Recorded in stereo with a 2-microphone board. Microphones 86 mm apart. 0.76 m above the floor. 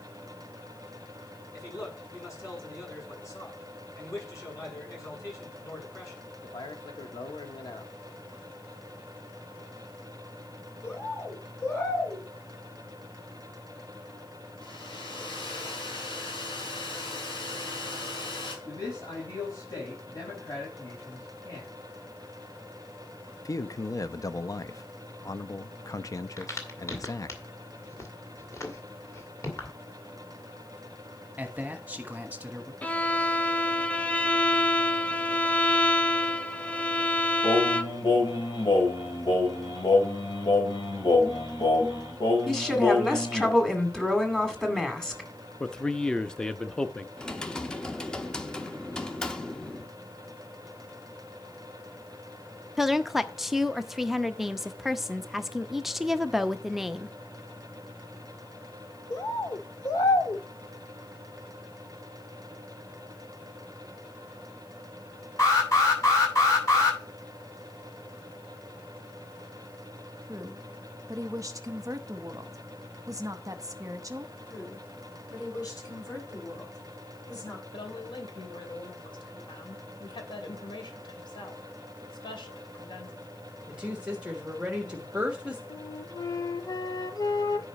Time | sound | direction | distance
1.5 | a man speaking | 35° left (ahead or behind) | 7 m
6.4 | a man speaking | 65° left (ahead or behind) | 1.5 m
10.8 | a bird | 30° left (ahead or behind) | 7 m
14.6 | a hair dryer | 65° left (ahead or behind) | 4.5 m
18.6 | a man speaking | 50° left (ahead or behind) | 5.5 m
23.4 | a man speaking | 45° left (ahead or behind) | 0.5 m
26.4 | a crack | 35° left (ahead or behind) | 2 m
31.4 | a man speaking | 20° right (ahead or behind) | 1.2 m
32.8 | a violin | 15° left (ahead or behind) | 0.6 m
37.4 | singing | 65° left (ahead or behind) | 2.5 m
42.5 | a woman speaking | 5° left (ahead or behind) | 2 m
45.6 | a man speaking | 10° left (ahead or behind) | 0.6 m
47.2 | typing on a keyboard | 10° left (ahead or behind) | 0.9 m
52.8 | a woman speaking | 5° right (ahead or behind) | 0.5 m
59.1 | a bird | 45° left (ahead or behind) | 1.0 m
65.4 | an alarm | 40° left (ahead or behind) | 7 m
70.3 | a woman speaking | 40° right (ahead or behind) | 0.9 m
74.5 | a woman speaking | 45° left (ahead or behind) | 6.5 m
77.7 | a woman speaking | 65° left (ahead or behind) | 2.5 m
83.7 | a woman speaking | 10° right (ahead or behind) | 1.5 m
85.7 | a flute | 50° left (ahead or behind) | 0.6 m